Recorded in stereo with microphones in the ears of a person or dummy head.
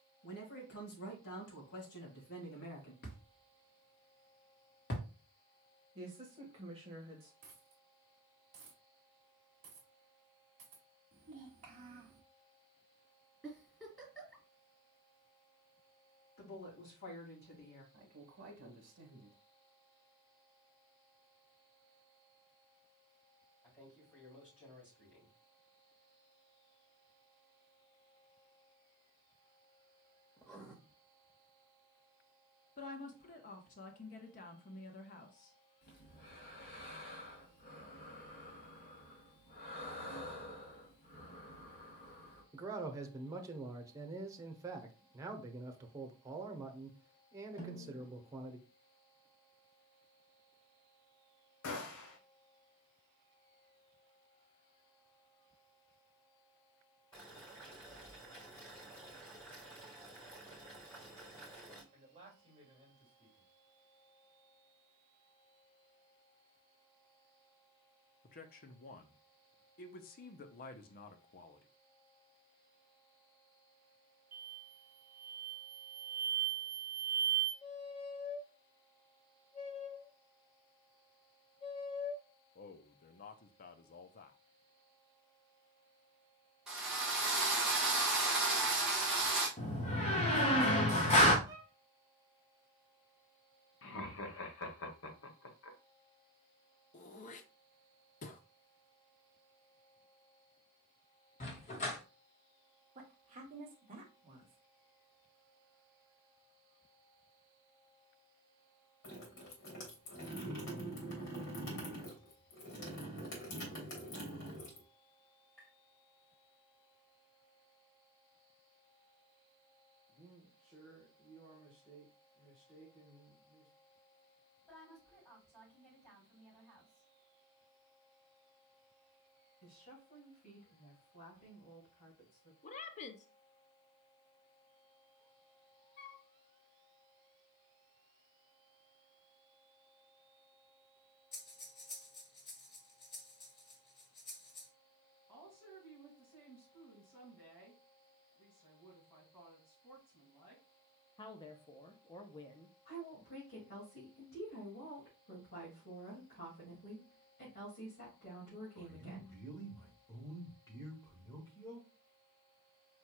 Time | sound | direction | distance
0.2 | a man speaking | 55° left (ahead or behind) | 2 m
3.0 | a thud | 50° left (ahead or behind) | 1.4 m
6.0 | a woman speaking | 25° right (ahead or behind) | 1.8 m
7.4 | a dropped coin | 50° right (ahead or behind) | 2 m
11.1 | a child speaking | 40° right (ahead or behind) | 1.5 m
13.4 | a giggle | 5° left (ahead or behind) | 1.9 m
16.4 | a woman speaking | 50° left (ahead or behind) | 3 m
17.9 | a man speaking | 60° right (ahead or behind) | 1.8 m
23.6 | a man speaking | 5° left (ahead or behind) | 3.5 m
30.4 | writing | 5° left (ahead or behind) | 1.2 m
32.8 | a woman speaking | 45° left (ahead or behind) | 0.8 m
35.8 | breathing | 50° left (ahead or behind) | 2 m
42.5 | a man speaking | 20° right (ahead or behind) | 0.8 m
47.6 | a snare drum | 60° left (ahead or behind) | 3.5 m
51.6 | a gunshot | 70° left (ahead or behind) | 0.8 m
57.1 | boiling | 10° left (ahead or behind) | 3.5 m
61.9 | a man speaking | 25° right (ahead or behind) | 2.5 m
68.2 | a man speaking | 40° left (ahead or behind) | 0.7 m
74.3 | an explosion | 15° right (ahead or behind) | 0.7 m
77.6 | a squeak | 30° left (ahead or behind) | 1.1 m
82.5 | a man speaking | 45° left (ahead or behind) | 0.6 m
86.7 | a drill | 5° right (ahead or behind) | 1.5 m
89.6 | a door slam | 30° left (ahead or behind) | 1.0 m
91.5 | a violin | 15° right (ahead or behind) | 2.5 m
93.8 | laughter | 65° left (ahead or behind) | 1.2 m
96.9 | throat clearing | 40° left (ahead or behind) | 0.6 m
101.4 | a dog barking | 35° left (ahead or behind) | 1.2 m
103.0 | a woman speaking | 35° right (ahead or behind) | 1.8 m
109.0 | dripping | 70° left (ahead or behind) | 3 m
115.6 | tapping | 5° left (ahead or behind) | 3 m
120.1 | a man speaking | 5° left (ahead or behind) | 1.4 m
124.7 | a woman speaking | 5° left (ahead or behind) | 4 m
129.6 | a woman speaking | 35° left (ahead or behind) | 2.5 m
132.6 | a woman speaking | 35° left (ahead or behind) | 0.7 m
136.0 | a flute | 50° left (ahead or behind) | 1.1 m
141.3 | breathing | 30° left (ahead or behind) | 1.4 m
145.3 | a woman speaking | 10° left (ahead or behind) | 2.5 m
151.2 | a man speaking | 20° left (ahead or behind) | 0.6 m
152.8 | a woman speaking | 50° left (ahead or behind) | 2.5 m
158.8 | a man speaking | 15° left (ahead or behind) | 1.8 m